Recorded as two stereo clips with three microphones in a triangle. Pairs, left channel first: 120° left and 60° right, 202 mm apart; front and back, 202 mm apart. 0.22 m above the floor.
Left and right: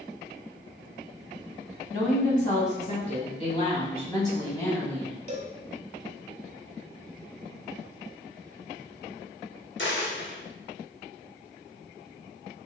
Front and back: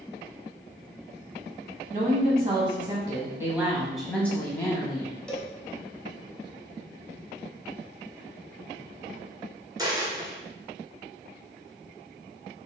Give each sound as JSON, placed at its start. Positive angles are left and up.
{"t": 1.9, "sound": "a woman speaking", "azimuth_deg": 145, "distance_m": 1.9}
{"t": 5.3, "sound": "a cowbell", "azimuth_deg": -85, "distance_m": 0.7}
{"t": 9.8, "sound": "a dropped coin", "azimuth_deg": 110, "distance_m": 1.3}